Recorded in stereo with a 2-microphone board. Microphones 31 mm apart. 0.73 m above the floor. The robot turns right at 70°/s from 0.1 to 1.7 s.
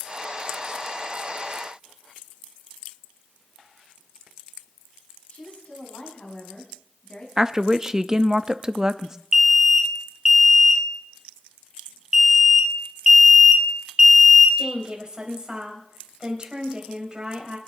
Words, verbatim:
She was still alive, however. Very After which he again walked up to Gluck. Jane gave a sudden sob, then turned to him, dry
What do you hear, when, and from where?
5.3 s a woman speaking: 40° left (ahead or behind), 4.5 m
7.4 s a woman speaking: 20° right (ahead or behind), 0.6 m
9.3 s an alarm: 15° right (ahead or behind), 1.3 m
14.6 s a woman speaking: 25° right (ahead or behind), 4.5 m